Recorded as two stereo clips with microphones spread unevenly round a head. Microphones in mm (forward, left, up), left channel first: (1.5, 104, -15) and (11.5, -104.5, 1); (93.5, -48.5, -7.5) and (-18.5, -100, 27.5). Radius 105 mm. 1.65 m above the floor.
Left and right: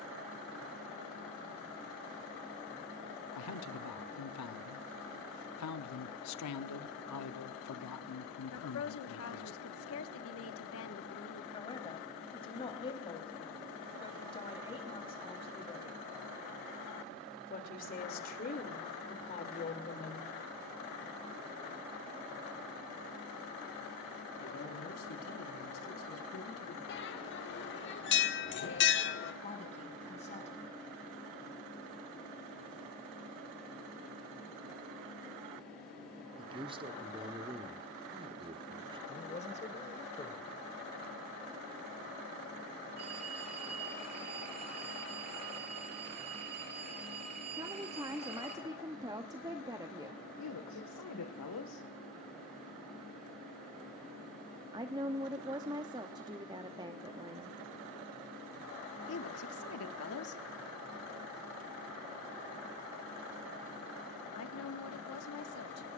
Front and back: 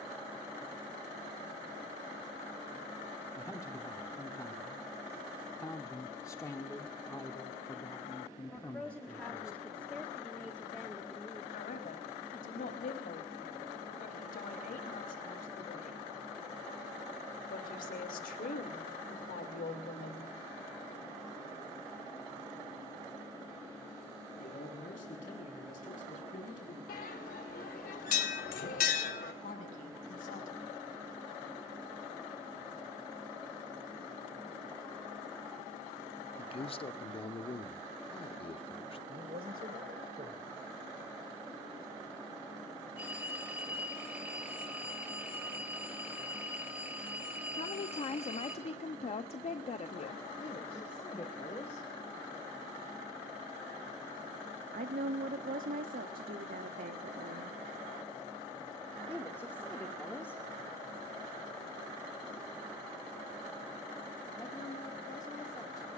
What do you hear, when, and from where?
3.4 s a man speaking: 100° left, 0.9 m
8.5 s a woman speaking: 115° left, 1.4 m
11.5 s a man speaking: 30° left, 3.5 m
17.5 s a woman speaking: 45° left, 3 m
24.4 s a man speaking: 70° left, 5 m
26.9 s a bell: 55° left, 1.5 m
29.4 s a woman speaking: 35° left, 5.5 m
36.4 s a man speaking: 20° right, 1.1 m
39.1 s a man speaking: 155° left, 1.5 m
43.0 s a phone ringing: 80° right, 4 m
47.5 s a woman speaking: 15° right, 0.8 m
50.4 s a woman speaking: 85° left, 1.7 m
54.7 s a woman speaking: 160° right, 0.7 m
59.1 s a woman speaking: 110° left, 1.8 m
64.3 s a woman speaking: 100° left, 1.7 m